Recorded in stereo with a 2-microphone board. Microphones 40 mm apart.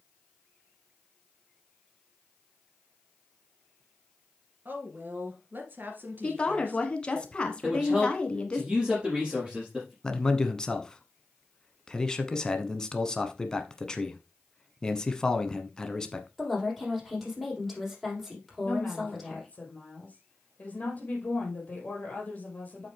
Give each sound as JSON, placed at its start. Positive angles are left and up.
{"t": 4.7, "sound": "a woman speaking", "side_deg": -55, "distance_m": 2.5}
{"t": 6.2, "sound": "a woman speaking", "side_deg": 25, "distance_m": 1.1}
{"t": 7.6, "sound": "a man speaking", "side_deg": -10, "distance_m": 3.5}
{"t": 10.0, "sound": "a man speaking", "side_deg": 15, "distance_m": 1.0}
{"t": 16.4, "sound": "a woman speaking", "side_deg": 5, "distance_m": 5.0}
{"t": 18.6, "sound": "a woman speaking", "side_deg": 40, "distance_m": 4.0}